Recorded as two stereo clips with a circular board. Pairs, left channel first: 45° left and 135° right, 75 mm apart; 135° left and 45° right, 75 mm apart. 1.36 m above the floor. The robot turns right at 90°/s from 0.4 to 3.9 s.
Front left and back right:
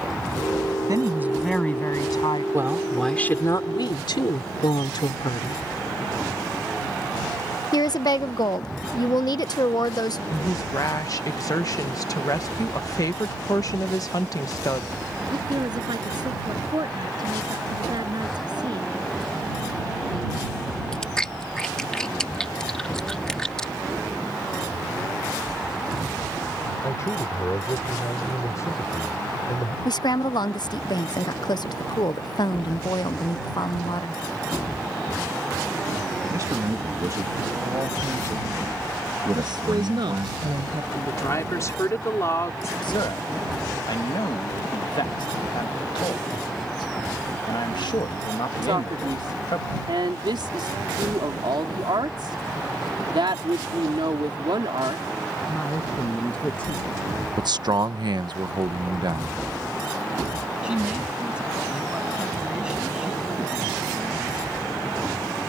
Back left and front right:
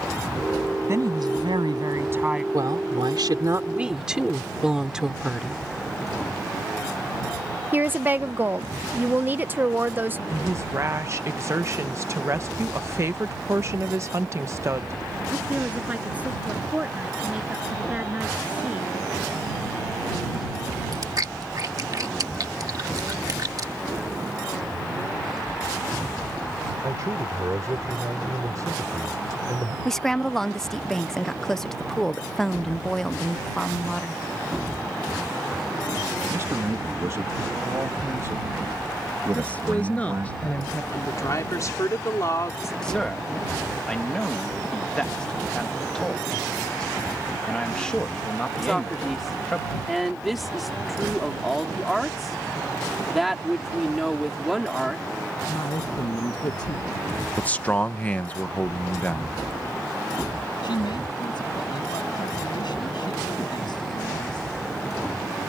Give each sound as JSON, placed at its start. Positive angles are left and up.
{"t": 0.9, "sound": "a woman speaking", "azimuth_deg": -100}
{"t": 2.5, "sound": "a woman speaking", "azimuth_deg": -85}
{"t": 7.7, "sound": "a woman speaking", "azimuth_deg": 20}
{"t": 10.3, "sound": "a woman speaking", "azimuth_deg": 5}
{"t": 15.3, "sound": "a woman speaking", "azimuth_deg": -115}
{"t": 20.9, "sound": "chewing", "azimuth_deg": -35}
{"t": 26.8, "sound": "a man speaking", "azimuth_deg": 0}
{"t": 29.9, "sound": "a woman speaking", "azimuth_deg": 50}
{"t": 36.3, "sound": "a man speaking", "azimuth_deg": -95}
{"t": 39.4, "sound": "a woman speaking", "azimuth_deg": -150}
{"t": 40.9, "sound": "a woman speaking", "azimuth_deg": 95}
{"t": 42.8, "sound": "a man speaking", "azimuth_deg": 55}
{"t": 48.6, "sound": "a man speaking", "azimuth_deg": -135}
{"t": 55.5, "sound": "a woman speaking", "azimuth_deg": 115}
{"t": 57.4, "sound": "a man speaking", "azimuth_deg": -155}
{"t": 60.6, "sound": "a woman speaking", "azimuth_deg": 150}